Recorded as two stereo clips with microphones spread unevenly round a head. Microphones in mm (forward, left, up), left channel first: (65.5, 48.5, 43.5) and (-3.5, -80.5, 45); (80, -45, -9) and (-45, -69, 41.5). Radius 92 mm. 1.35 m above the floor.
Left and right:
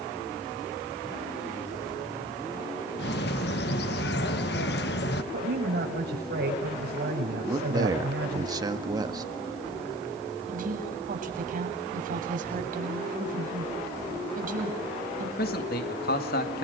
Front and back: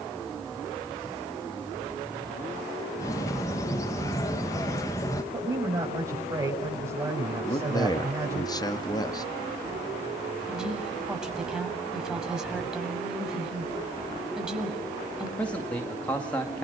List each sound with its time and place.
3.0 s a bird: 90° left, 1.0 m
5.3 s a woman speaking: 110° right, 6.5 m
7.4 s a man speaking: 55° right, 1.8 m
10.5 s a woman speaking: 90° right, 8 m
15.4 s a man speaking: 95° left, 2 m